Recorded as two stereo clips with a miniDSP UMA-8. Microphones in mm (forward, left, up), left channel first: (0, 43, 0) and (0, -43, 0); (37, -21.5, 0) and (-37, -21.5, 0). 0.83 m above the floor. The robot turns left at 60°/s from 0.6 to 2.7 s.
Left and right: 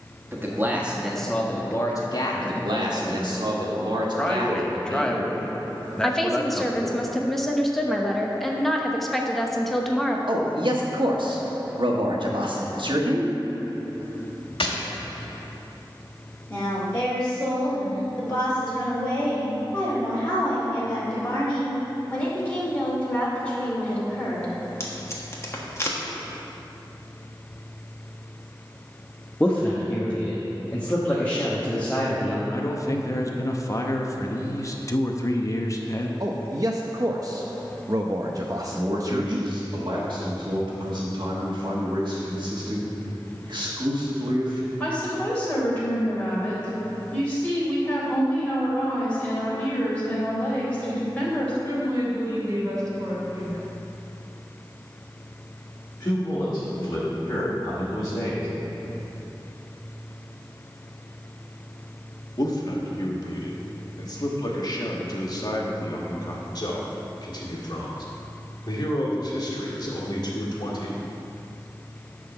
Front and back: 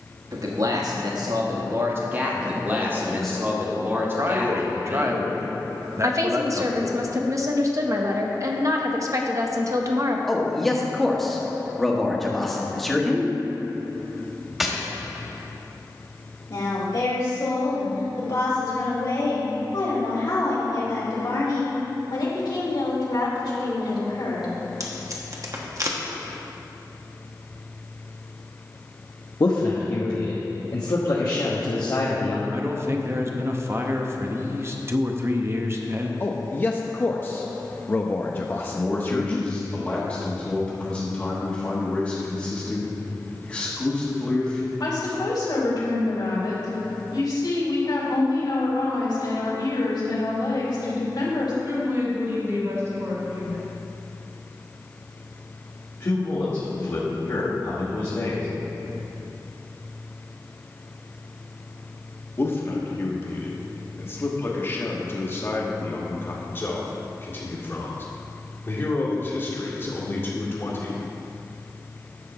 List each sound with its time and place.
0.3 s a man speaking: 150° right, 1.5 m; by 3.4 s 85° left, 1.5 m
2.4 s a man speaking: 100° right, 1.7 m; by 5.2 s 120° right, 1.7 m
4.2 s a man speaking: 165° left, 0.9 m
6.0 s a woman speaking: 175° left, 1.0 m
10.3 s a man speaking: 85° right, 1.3 m
14.6 s tapping: 95° left, 1.6 m
16.5 s a woman speaking: 20° left, 2.5 m
22.1 s a woman speaking: 15° left, 2.5 m
24.8 s tape being pulled: 145° left, 1.2 m
29.4 s a man speaking: 20° left, 1.1 m
32.5 s a man speaking: 130° left, 0.7 m
36.2 s a man speaking: 55° right, 0.5 m
38.8 s a man speaking: 65° right, 1.3 m
44.8 s a woman speaking: 15° left, 3 m
51.6 s a woman speaking: 135° right, 2.5 m
56.0 s a man speaking: 40° left, 1.9 m
62.4 s a man speaking: 55° left, 1.3 m
66.5 s a man speaking: 55° left, 1.8 m